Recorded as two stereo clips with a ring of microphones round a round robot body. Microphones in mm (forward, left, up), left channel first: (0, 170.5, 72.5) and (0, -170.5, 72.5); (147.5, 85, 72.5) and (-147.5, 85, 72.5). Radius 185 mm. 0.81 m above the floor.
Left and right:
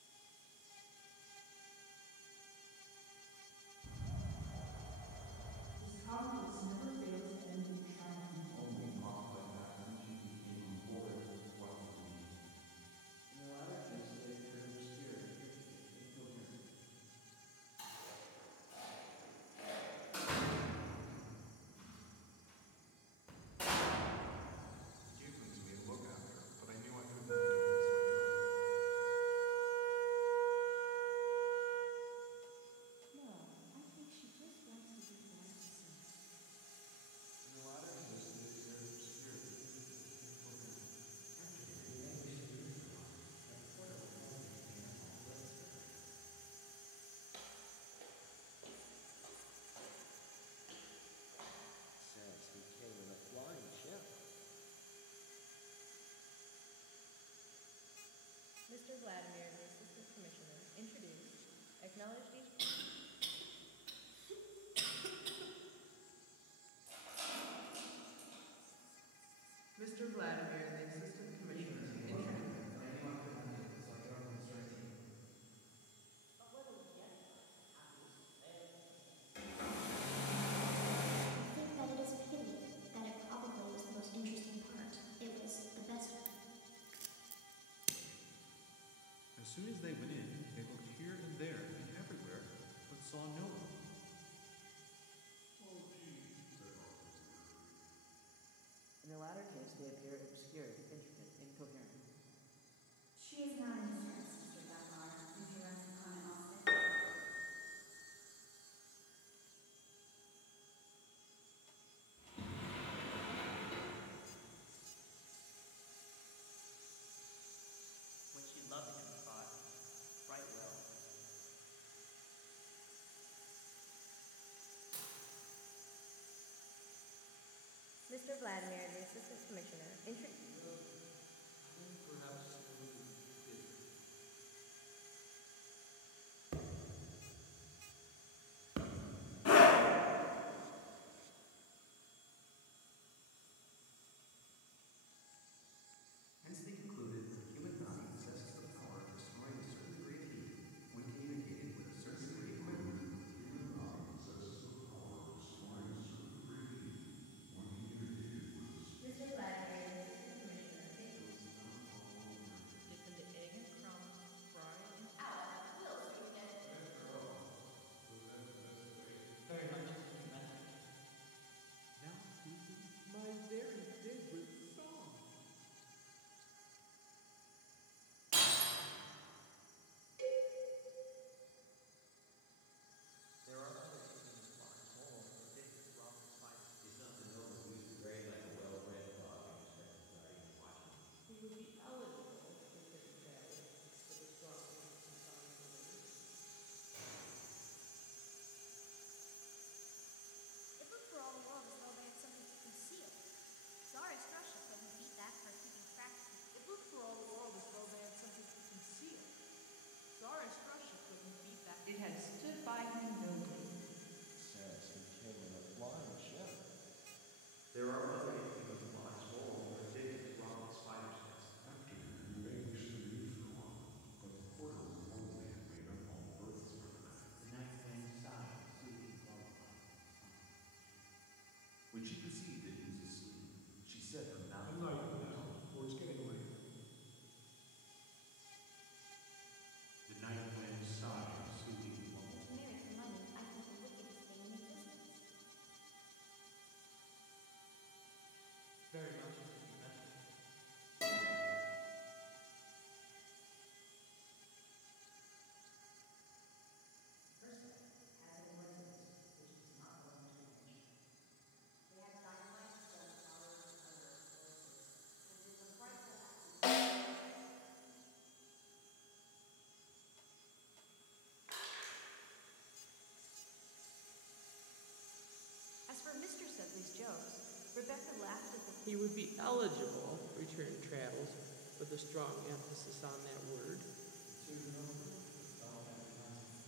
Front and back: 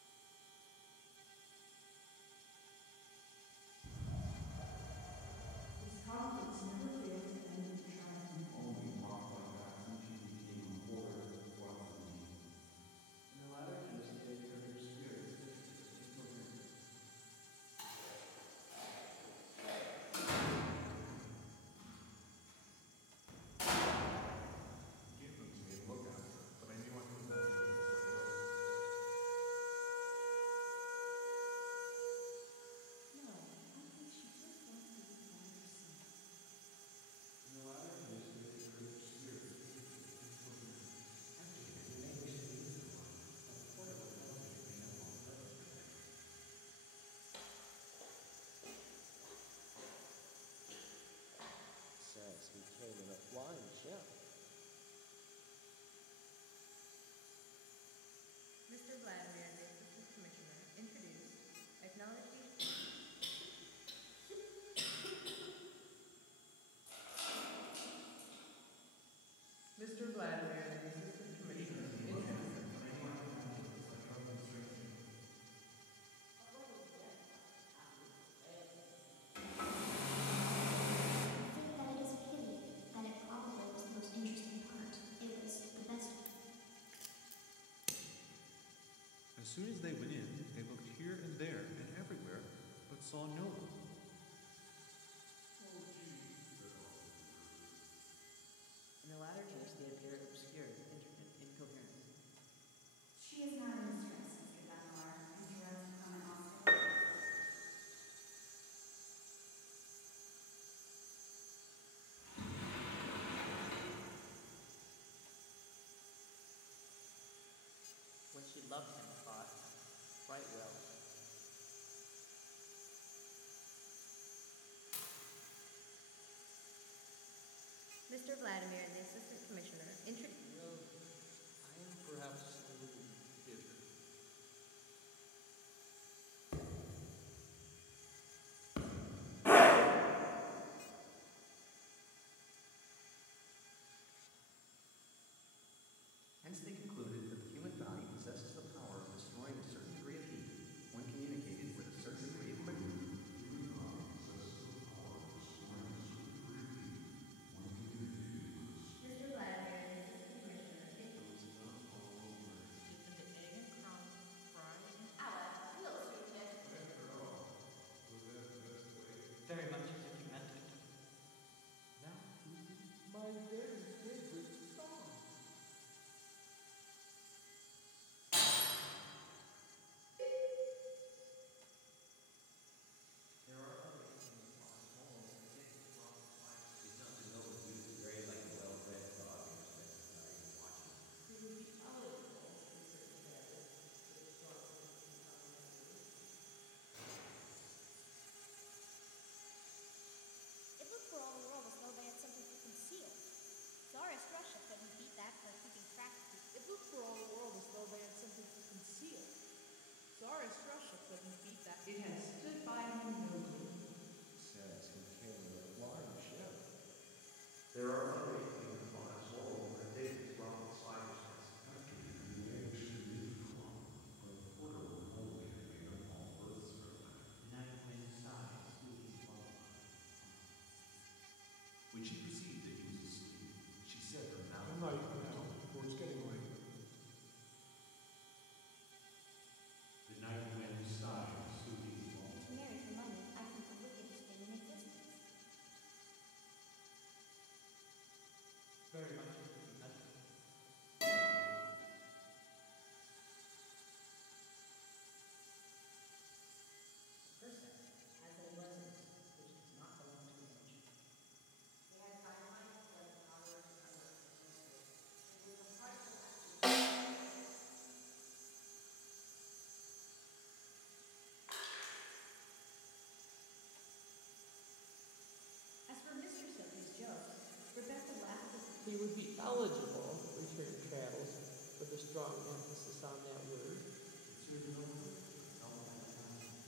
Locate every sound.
3.8 s a bird: 65° right, 2 m
5.8 s a woman speaking: 70° right, 1.7 m
8.3 s a man speaking: 60° right, 1.3 m
13.3 s a man speaking: 25° left, 2.0 m
17.8 s chewing: 35° left, 3 m
20.1 s a door slam: 5° left, 2.5 m
25.1 s a man speaking: 85° right, 1.2 m
27.3 s a flute: 60° right, 0.6 m
33.1 s a woman speaking: 30° right, 0.9 m
37.5 s a man speaking: 95° right, 1.6 m
41.4 s a man speaking: 50° left, 2 m
47.3 s footsteps: 45° right, 0.8 m; by 51.6 s 85° right, 4 m
52.0 s a man speaking: 115° left, 0.5 m
58.7 s a woman speaking: 155° right, 0.6 m
62.6 s a cough: 70° right, 1.2 m
66.9 s a rattle: 20° right, 3 m
69.8 s a woman speaking: 85° right, 1.3 m
71.4 s a man speaking: 20° right, 2.5 m
76.4 s a man speaking: 100° right, 1.1 m
79.3 s a hair dryer: 30° left, 1.2 m
81.4 s a woman speaking: 35° right, 1.5 m
86.2 s scissors: 95° right, 0.6 m
89.4 s a man speaking: 40° left, 0.7 m
95.6 s a man speaking: 40° left, 1.5 m
99.0 s a man speaking: 10° right, 0.7 m
103.2 s a woman speaking: 15° right, 3 m
106.7 s a piano: 105° left, 0.8 m
112.2 s a sliding door: 20° left, 1.5 m
118.3 s a man speaking: 75° left, 0.9 m
124.9 s dishes clattering: 15° right, 1.0 m
128.1 s a woman speaking: 170° left, 0.5 m
130.4 s a man speaking: 90° left, 1.1 m
136.5 s hammering: 40° right, 0.8 m
139.4 s a scream: 80° left, 0.7 m
146.4 s a man speaking: 95° left, 1.5 m
152.0 s a man speaking: 30° right, 2.5 m
159.0 s a woman speaking: 20° left, 3 m
161.1 s a man speaking: 95° left, 2 m
162.9 s a woman speaking: 30° right, 0.9 m
165.2 s a woman speaking: 70° left, 2 m
166.6 s a man speaking: 75° right, 3.5 m
169.5 s a woman speaking: 90° left, 2.5 m
172.0 s a man speaking: 115° right, 0.6 m
178.3 s breaking glass: 45° right, 3 m
180.2 s a cowbell: 95° right, 2 m
183.5 s a man speaking: 115° right, 0.8 m
186.8 s a man speaking: 45° left, 1.5 m
191.3 s a woman speaking: 5° left, 1.2 m
196.9 s a gunshot: 75° right, 2.5 m
200.8 s a woman speaking: 60° left, 0.6 m
206.5 s a woman speaking: 120° left, 0.5 m
211.9 s a woman speaking: 65° right, 1.2 m
214.4 s a man speaking: 155° right, 0.8 m
217.7 s a man speaking: 75° right, 1.3 m
221.6 s a man speaking: 5° left, 2 m
227.4 s a man speaking: straight ahead, 1.9 m
231.9 s a man speaking: 10° right, 1.6 m
234.7 s a man speaking: 100° left, 1.4 m
240.1 s a man speaking: 60° right, 1.6 m
242.3 s a woman speaking: 115° left, 1.0 m
248.9 s a woman speaking: 100° right, 1.0 m
251.0 s a guitar: 10° left, 2.5 m
257.2 s a man speaking: 85° left, 1.7 m
261.9 s a woman speaking: 25° left, 2.0 m
266.6 s a snare drum: 90° left, 0.6 m
271.5 s crushing: 25° right, 3 m
275.9 s a woman speaking: 120° right, 0.7 m
278.9 s a woman speaking: 115° right, 0.5 m
284.3 s a man speaking: 25° right, 2 m